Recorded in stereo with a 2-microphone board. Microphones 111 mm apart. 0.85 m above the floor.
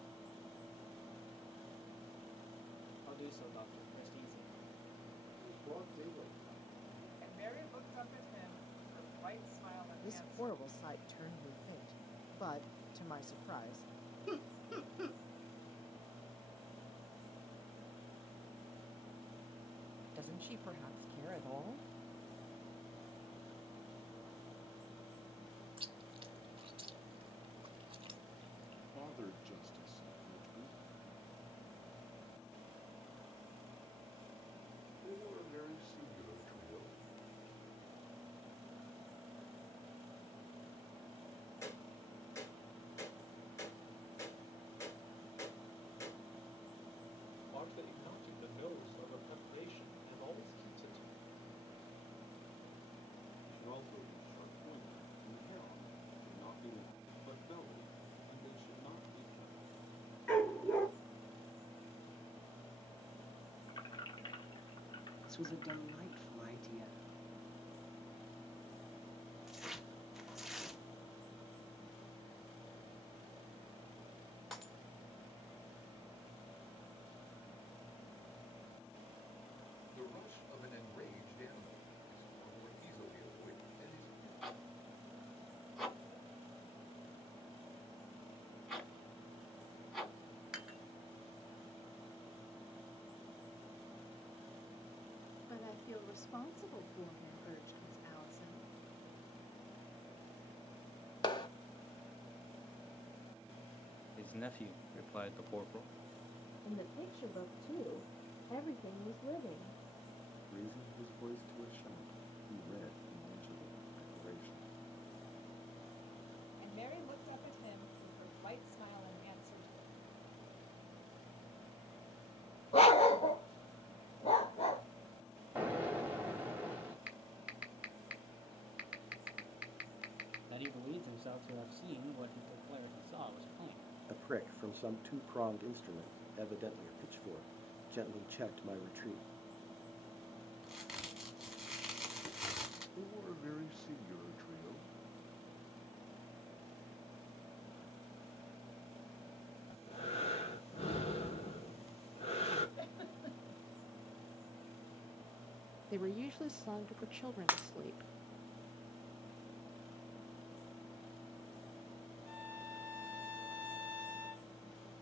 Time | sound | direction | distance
3.0 | a man speaking | 55° left (ahead or behind) | 1.9 m
5.4 | a man speaking | 30° right (ahead or behind) | 2.5 m
7.2 | a woman speaking | 15° left (ahead or behind) | 4 m
10.0 | a man speaking | 40° left (ahead or behind) | 0.5 m
14.3 | laughter | 5° right (ahead or behind) | 1.4 m
20.1 | a woman speaking | 15° right (ahead or behind) | 0.9 m
25.8 | chewing | 50° right (ahead or behind) | 0.9 m
28.9 | a man speaking | 5° right (ahead or behind) | 1.2 m
35.0 | a man speaking | 5° left (ahead or behind) | 4 m
41.6 | a gunshot | 25° left (ahead or behind) | 2.5 m
47.5 | a man speaking | 70° left (ahead or behind) | 2.5 m
53.5 | a man speaking | 55° left (ahead or behind) | 2.5 m
60.3 | a dog barking | 10° left (ahead or behind) | 3.5 m
63.7 | keys jangling | 40° left (ahead or behind) | 1.7 m
65.2 | a woman speaking | 5° left (ahead or behind) | 1.3 m
69.5 | tearing paper | 5° right (ahead or behind) | 1.1 m
74.5 | breaking glass | centre (ahead or behind) | 3 m
79.9 | a man speaking | 20° left (ahead or behind) | 3 m
84.4 | a zipper | 5° left (ahead or behind) | 3 m
90.5 | dishes clattering | 5° right (ahead or behind) | 3 m
95.5 | a woman speaking | 25° left (ahead or behind) | 1.1 m
101.2 | a clap | 40° left (ahead or behind) | 1.3 m
104.2 | a man speaking | 10° left (ahead or behind) | 0.6 m
106.7 | a woman speaking | 35° left (ahead or behind) | 1.1 m
110.5 | a man speaking | 15° left (ahead or behind) | 1.3 m
116.6 | a woman speaking | 65° left (ahead or behind) | 2.0 m
122.7 | a dog barking | 65° left (ahead or behind) | 1.1 m
125.5 | an explosion | 15° right (ahead or behind) | 2.5 m
127.1 | typing on a keyboard | 10° right (ahead or behind) | 1.7 m
130.5 | a man speaking | 55° right (ahead or behind) | 0.8 m
134.1 | a man speaking | 20° right (ahead or behind) | 0.6 m
140.6 | a crack | 5° right (ahead or behind) | 2.5 m
142.9 | a man speaking | 5° left (ahead or behind) | 0.6 m
149.7 | breathing | 65° left (ahead or behind) | 1.5 m
152.8 | a giggle | 40° left (ahead or behind) | 1.8 m
155.9 | a woman speaking | 5° right (ahead or behind) | 0.7 m
157.5 | breaking glass | 15° right (ahead or behind) | 0.6 m
162.3 | a violin | 15° right (ahead or behind) | 2 m